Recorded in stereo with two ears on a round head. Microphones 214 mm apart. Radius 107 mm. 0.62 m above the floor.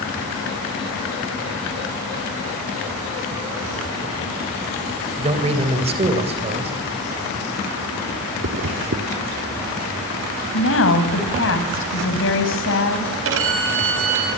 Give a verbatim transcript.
You don't read them in school, I suppose. Now, the past is a very sad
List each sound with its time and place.
5.2 s a man speaking: 25° right (ahead or behind), 3 m
8.4 s a zipper: 55° right (ahead or behind), 2.5 m
10.5 s a woman speaking: 55° left (ahead or behind), 3.5 m
13.2 s a violin: 60° right (ahead or behind), 4.5 m